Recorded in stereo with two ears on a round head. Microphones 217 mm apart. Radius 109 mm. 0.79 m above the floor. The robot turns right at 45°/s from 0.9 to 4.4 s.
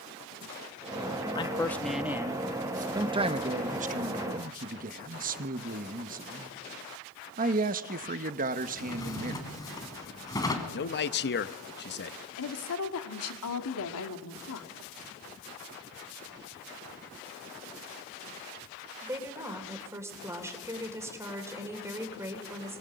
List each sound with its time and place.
1.4 s a man speaking: 155° left, 1.0 m; by 2.9 s 140° right, 1.0 m
3.0 s a man speaking: 150° right, 0.9 m; by 9.4 s 85° right, 0.9 m
8.8 s a drawer: 15° left (ahead or behind), 3 m
10.7 s a man speaking: 45° left (ahead or behind), 0.8 m
12.4 s a woman speaking: 65° left (ahead or behind), 1.8 m
19.0 s a woman speaking: 10° right (ahead or behind), 3.5 m